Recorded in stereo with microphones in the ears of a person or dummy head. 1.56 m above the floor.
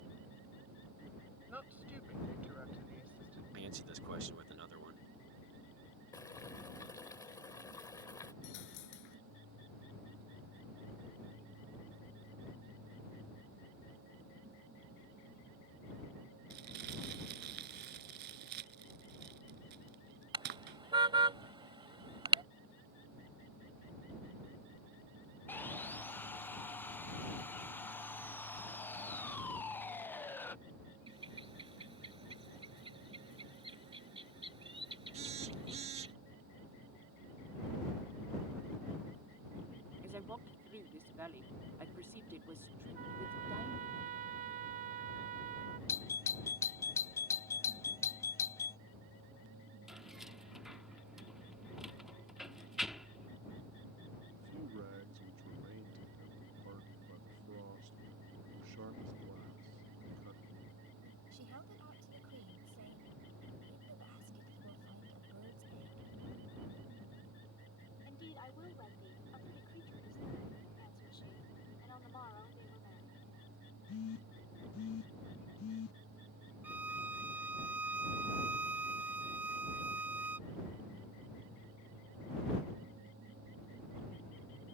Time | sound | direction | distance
1.5 | a woman speaking | 5° right (ahead or behind) | ?
3.5 | a man speaking | 65° right (ahead or behind) | ?
6.1 | boiling | 20° left (ahead or behind) | ?
8.4 | a dropped coin | 70° left (ahead or behind) | ?
16.5 | crumpling | 55° right (ahead or behind) | ?
20.3 | a car horn | 20° right (ahead or behind) | ?
25.5 | sawing | 10° left (ahead or behind) | ?
31.1 | a bird | 30° right (ahead or behind) | ?
35.1 | a phone buzzing | 40° right (ahead or behind) | ?
40.0 | a woman speaking | 10° right (ahead or behind) | ?
43.0 | a trumpet | 45° right (ahead or behind) | ?
45.9 | a doorbell | 15° left (ahead or behind) | ?
49.9 | keys jangling | centre (ahead or behind) | ?
54.4 | a man speaking | 70° right (ahead or behind) | ?
61.3 | a woman speaking | 75° right (ahead or behind) | ?
68.0 | a woman speaking | 25° left (ahead or behind) | ?
73.9 | a phone buzzing | 65° left (ahead or behind) | ?
76.6 | a violin | 10° right (ahead or behind) | ?